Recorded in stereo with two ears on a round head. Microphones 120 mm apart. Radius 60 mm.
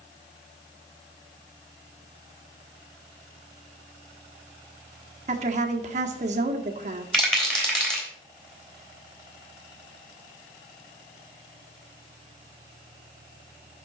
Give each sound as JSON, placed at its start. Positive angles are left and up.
{"t": 5.3, "sound": "a woman speaking", "side_deg": -55, "distance_m": 1.5}
{"t": 7.1, "sound": "a rattle", "side_deg": 5, "distance_m": 3.5}